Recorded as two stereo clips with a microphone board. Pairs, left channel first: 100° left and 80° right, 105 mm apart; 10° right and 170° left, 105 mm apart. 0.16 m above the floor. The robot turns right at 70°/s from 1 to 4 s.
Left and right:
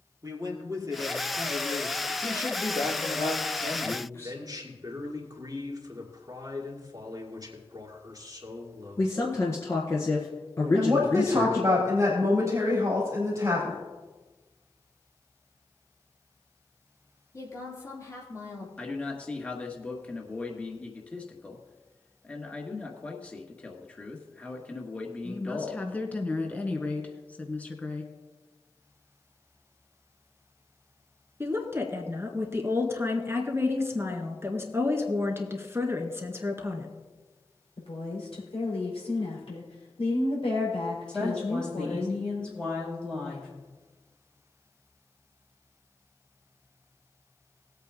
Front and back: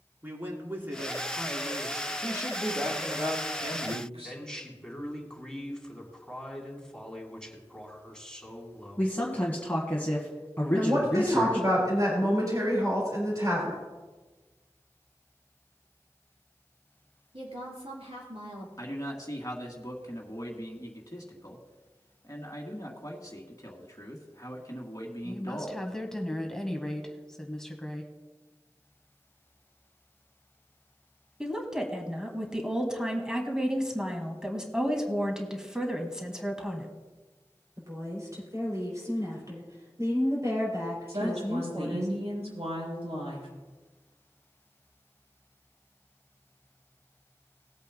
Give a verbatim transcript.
We went with it at a high rate. He should be back in about ten weeks. Then she bitterly grieved for the pride and folly which had brought her so low. We sometimes talk as if original and what research... What they talked about in that momentary halt in the tavern. You've gone some half mile. I do not see how this book can avoid being egotistical, and I do not quite see, to tell the truth, how it can avoid being you dull. You must have their dinner at any rate, said Mister Gray. He looked at Edna with the old-time aggravating smile that was always warranted to further incense her opponent. The boys took their leave soon after, leading the bear back to Such was the Indian's wild life.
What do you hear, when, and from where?
0.2 s a man speaking: 125° right, 2.5 m; by 2.1 s 45° right, 2.5 m
2.2 s a man speaking: 35° left, 3 m; by 4.4 s 160° left, 3 m
4.2 s a man speaking: 90° right, 2 m
9.0 s a man speaking: 55° left, 1.4 m
10.8 s a woman speaking: 135° right, 3.5 m
17.3 s a woman speaking: 155° left, 3.5 m
18.8 s a man speaking: 30° left, 1.8 m
25.2 s a woman speaking: 65° left, 1.2 m
31.4 s a woman speaking: 115° right, 1.4 m
37.8 s a woman speaking: 110° left, 5 m
41.1 s a woman speaking: straight behind, 5.5 m